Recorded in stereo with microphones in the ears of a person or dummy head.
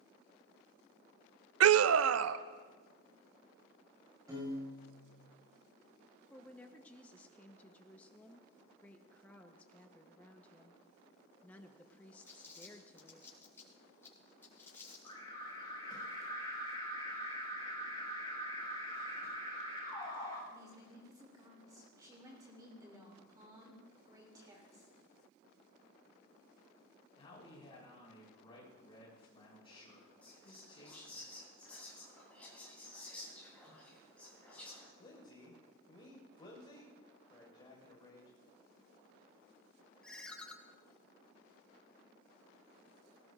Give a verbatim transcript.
For whenever Jesus came to Jerusalem, great crowds gathered around him. None of the priests dared to wait. These magnificent gardens, she went to meet the Lord on great terrace. Now he had on a bright red flannel shirt. His taste. Flimsy? Me? Flimsy? cried Jack in a rage.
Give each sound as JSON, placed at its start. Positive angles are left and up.
{"t": 1.6, "sound": "a scream", "side_deg": -85, "distance_m": 0.5}
{"t": 4.3, "sound": "a piano", "side_deg": -25, "distance_m": 6.5}
{"t": 6.3, "sound": "a woman speaking", "side_deg": 10, "distance_m": 1.0}
{"t": 12.2, "sound": "crumpling", "side_deg": 20, "distance_m": 4.0}
{"t": 15.0, "sound": "an alarm", "side_deg": 20, "distance_m": 7.5}
{"t": 20.5, "sound": "a woman speaking", "side_deg": -20, "distance_m": 3.0}
{"t": 27.2, "sound": "a man speaking", "side_deg": 25, "distance_m": 7.0}
{"t": 30.2, "sound": "whispering", "side_deg": 5, "distance_m": 8.5}
{"t": 35.0, "sound": "a man speaking", "side_deg": 20, "distance_m": 5.5}
{"t": 40.0, "sound": "a ringtone", "side_deg": 10, "distance_m": 1.2}